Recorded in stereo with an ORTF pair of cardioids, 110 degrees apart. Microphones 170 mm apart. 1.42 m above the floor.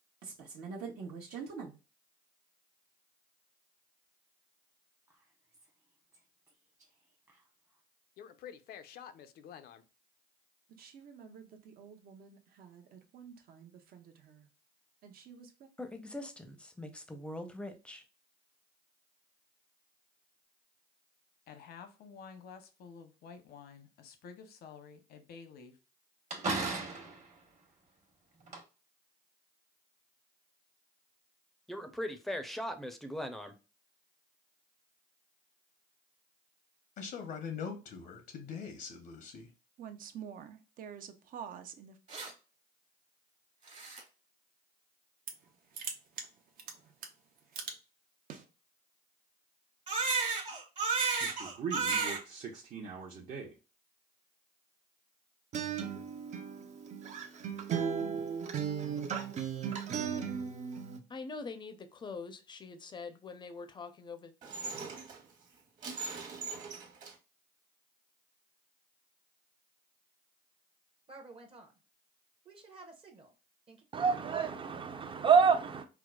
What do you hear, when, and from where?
0.2 s a woman speaking: 70° right, 1.0 m
5.1 s whispering: 15° right, 0.9 m
8.2 s a man speaking: 70° left, 0.5 m
10.7 s a woman speaking: 60° right, 0.9 m
15.8 s a woman speaking: 5° left, 0.6 m
21.5 s a woman speaking: 65° left, 0.8 m
26.3 s a door slam: 45° right, 1.3 m
31.7 s a man speaking: straight ahead, 0.6 m
37.0 s a man speaking: 65° left, 0.8 m
39.8 s a woman speaking: 55° right, 0.6 m
42.1 s keys jangling: 45° right, 1.6 m
45.3 s crushing: 60° right, 0.8 m
48.3 s a snare drum: 55° right, 0.6 m
49.9 s a baby crying: 45° right, 1.6 m
51.2 s a man speaking: 50° right, 0.8 m
55.5 s a guitar: 45° right, 0.6 m
61.1 s a woman speaking: 30° left, 0.6 m
64.4 s dishes clattering: 50° right, 1.6 m
71.1 s a woman speaking: 35° right, 0.8 m
73.9 s a shout: 30° right, 0.6 m